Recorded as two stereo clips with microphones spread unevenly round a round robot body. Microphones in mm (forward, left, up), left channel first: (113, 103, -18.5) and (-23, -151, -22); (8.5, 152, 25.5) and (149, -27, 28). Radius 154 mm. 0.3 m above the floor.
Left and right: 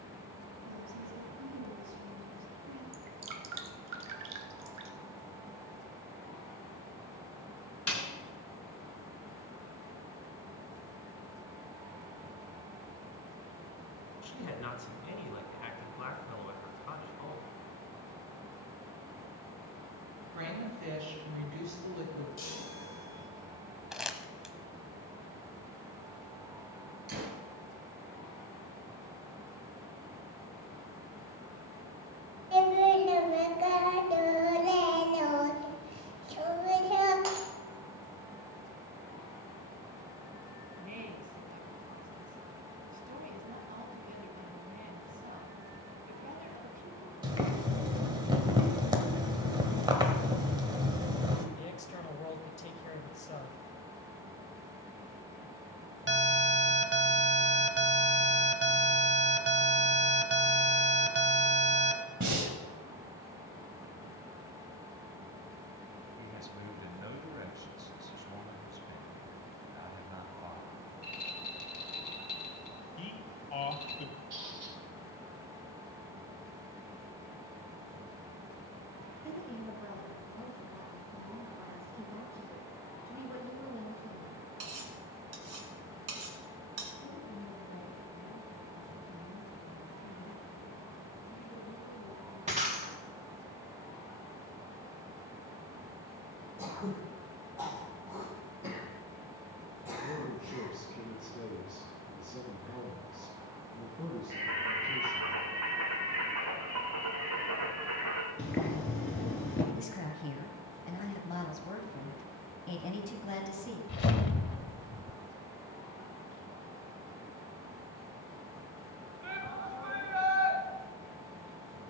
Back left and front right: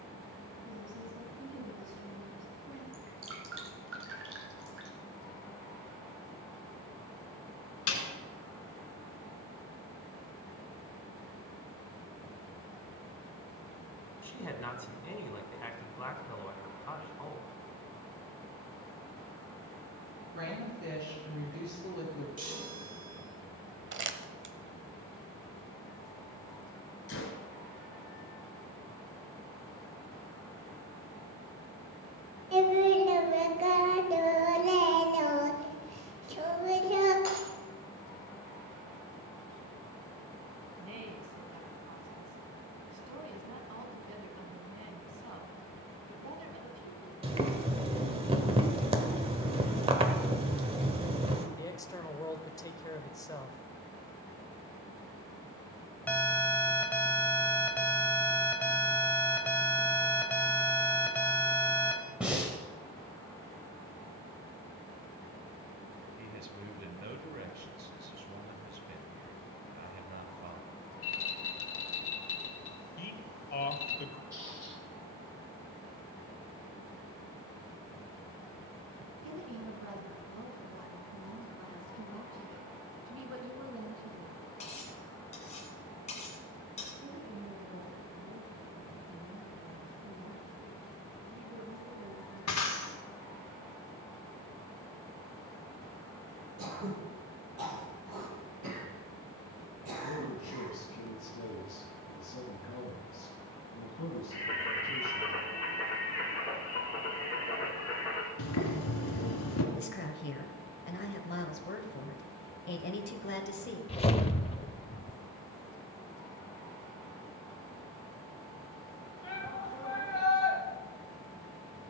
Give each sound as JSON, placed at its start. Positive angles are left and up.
{"t": 0.7, "sound": "a woman speaking", "azimuth_deg": -110, "distance_m": 3.0}
{"t": 2.9, "sound": "dripping", "azimuth_deg": -100, "distance_m": 1.6}
{"t": 7.9, "sound": "a snare drum", "azimuth_deg": 150, "distance_m": 3.5}
{"t": 14.2, "sound": "a man speaking", "azimuth_deg": 50, "distance_m": 2.0}
{"t": 20.3, "sound": "a woman speaking", "azimuth_deg": -110, "distance_m": 4.5}
{"t": 22.4, "sound": "a chime", "azimuth_deg": 0, "distance_m": 7.0}
{"t": 23.9, "sound": "crumpling", "azimuth_deg": -30, "distance_m": 1.1}
{"t": 27.1, "sound": "a gunshot", "azimuth_deg": 180, "distance_m": 1.3}
{"t": 32.5, "sound": "singing", "azimuth_deg": -75, "distance_m": 1.4}
{"t": 37.2, "sound": "breaking glass", "azimuth_deg": -115, "distance_m": 3.0}
{"t": 40.8, "sound": "a woman speaking", "azimuth_deg": -60, "distance_m": 2.5}
{"t": 47.2, "sound": "boiling", "azimuth_deg": -70, "distance_m": 1.3}
{"t": 51.6, "sound": "a man speaking", "azimuth_deg": 85, "distance_m": 1.0}
{"t": 56.1, "sound": "an alarm", "azimuth_deg": -150, "distance_m": 0.9}
{"t": 62.2, "sound": "breathing", "azimuth_deg": -135, "distance_m": 1.8}
{"t": 66.2, "sound": "a man speaking", "azimuth_deg": -45, "distance_m": 1.7}
{"t": 71.0, "sound": "a rattle", "azimuth_deg": 125, "distance_m": 1.5}
{"t": 73.0, "sound": "a man speaking", "azimuth_deg": 120, "distance_m": 1.2}
{"t": 74.3, "sound": "a squeak", "azimuth_deg": -130, "distance_m": 5.0}
{"t": 79.2, "sound": "a woman speaking", "azimuth_deg": -40, "distance_m": 4.0}
{"t": 84.6, "sound": "cutlery clinking", "azimuth_deg": -165, "distance_m": 2.0}
{"t": 87.0, "sound": "a woman speaking", "azimuth_deg": 5, "distance_m": 7.0}
{"t": 92.5, "sound": "breaking glass", "azimuth_deg": 170, "distance_m": 3.5}
{"t": 96.6, "sound": "throat clearing", "azimuth_deg": -35, "distance_m": 7.0}
{"t": 100.0, "sound": "a man speaking", "azimuth_deg": 155, "distance_m": 2.5}
{"t": 104.3, "sound": "singing", "azimuth_deg": -155, "distance_m": 3.0}
{"t": 108.4, "sound": "boiling", "azimuth_deg": 145, "distance_m": 2.5}
{"t": 109.7, "sound": "a woman speaking", "azimuth_deg": 125, "distance_m": 1.2}
{"t": 113.9, "sound": "a whoosh", "azimuth_deg": 85, "distance_m": 0.7}
{"t": 119.2, "sound": "a shout", "azimuth_deg": -160, "distance_m": 2.5}